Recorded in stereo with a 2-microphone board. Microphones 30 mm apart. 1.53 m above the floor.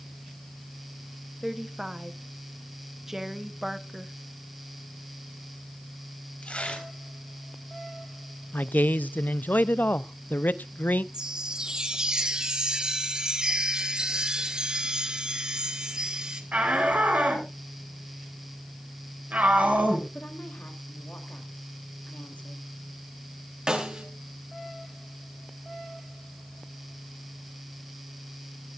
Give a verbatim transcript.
thirty-five. Jerry Barker. I gazed and enjoyed it all. The rich, green... Ah! Ow! Put on my hat and walk out, I answered.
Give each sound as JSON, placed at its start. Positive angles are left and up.
{"t": 1.4, "sound": "a woman speaking", "side_deg": -15, "distance_m": 0.9}
{"t": 6.4, "sound": "tearing paper", "side_deg": 45, "distance_m": 3.5}
{"t": 8.5, "sound": "a man speaking", "side_deg": 75, "distance_m": 0.5}
{"t": 11.1, "sound": "a chime", "side_deg": -25, "distance_m": 1.5}
{"t": 16.5, "sound": "a shout", "side_deg": -55, "distance_m": 6.5}
{"t": 20.1, "sound": "a woman speaking", "side_deg": 60, "distance_m": 3.0}
{"t": 23.7, "sound": "a snare drum", "side_deg": -30, "distance_m": 4.0}